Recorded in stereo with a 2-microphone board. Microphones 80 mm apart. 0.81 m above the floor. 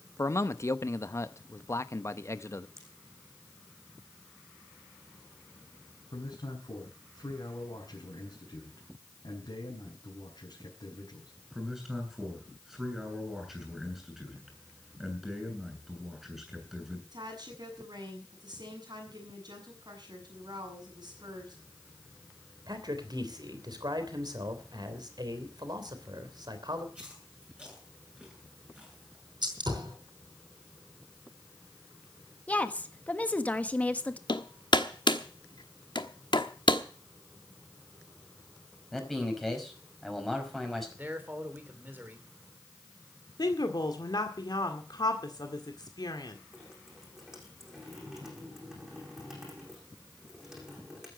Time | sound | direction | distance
0.2 | a man speaking | 35° left (ahead or behind) | 0.8 m
2.8 | a pop | 40° right (ahead or behind) | 7.5 m
6.1 | a man speaking | 60° left (ahead or behind) | 5.5 m
11.5 | a man speaking | 5° right (ahead or behind) | 8 m
17.1 | a woman speaking | 60° right (ahead or behind) | 7.5 m
22.7 | a man speaking | 60° right (ahead or behind) | 3 m
26.9 | chewing | 15° right (ahead or behind) | 8.5 m
29.4 | a gunshot | 70° right (ahead or behind) | 4.5 m
32.5 | a woman speaking | 20° left (ahead or behind) | 1.2 m
34.3 | hammering | 75° left (ahead or behind) | 1.1 m
38.9 | a man speaking | 5° left (ahead or behind) | 5 m
41.0 | a man speaking | 25° right (ahead or behind) | 3 m
43.4 | a woman speaking | 60° left (ahead or behind) | 1.9 m
46.5 | dripping | 5° right (ahead or behind) | 8 m